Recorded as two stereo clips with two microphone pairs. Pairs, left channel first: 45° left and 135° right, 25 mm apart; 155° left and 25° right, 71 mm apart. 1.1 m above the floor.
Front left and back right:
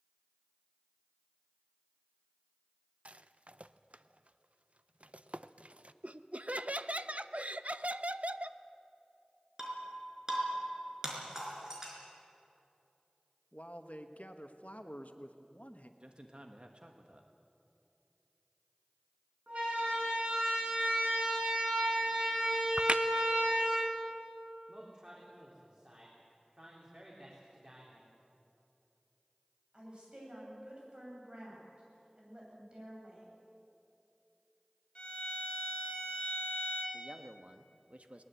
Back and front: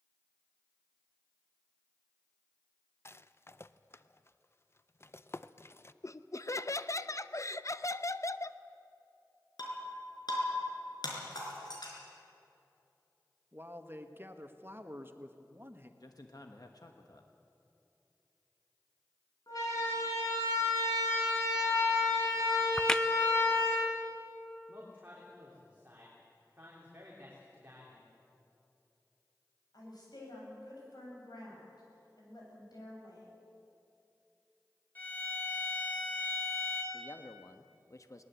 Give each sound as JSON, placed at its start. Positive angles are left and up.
{"t": 3.0, "sound": "a rattle", "azimuth_deg": -160, "distance_m": 0.5}
{"t": 6.0, "sound": "laughter", "azimuth_deg": -160, "distance_m": 0.7}
{"t": 9.6, "sound": "breaking glass", "azimuth_deg": 160, "distance_m": 4.5}
{"t": 13.5, "sound": "a man speaking", "azimuth_deg": 35, "distance_m": 1.3}
{"t": 16.0, "sound": "a man speaking", "azimuth_deg": 180, "distance_m": 1.3}
{"t": 19.5, "sound": "a siren", "azimuth_deg": -170, "distance_m": 9.0}
{"t": 22.8, "sound": "a crack", "azimuth_deg": -130, "distance_m": 0.5}
{"t": 24.7, "sound": "a man speaking", "azimuth_deg": -85, "distance_m": 3.5}
{"t": 29.7, "sound": "a woman speaking", "azimuth_deg": 175, "distance_m": 7.5}
{"t": 35.0, "sound": "a violin", "azimuth_deg": 90, "distance_m": 4.0}
{"t": 36.9, "sound": "a man speaking", "azimuth_deg": -165, "distance_m": 1.2}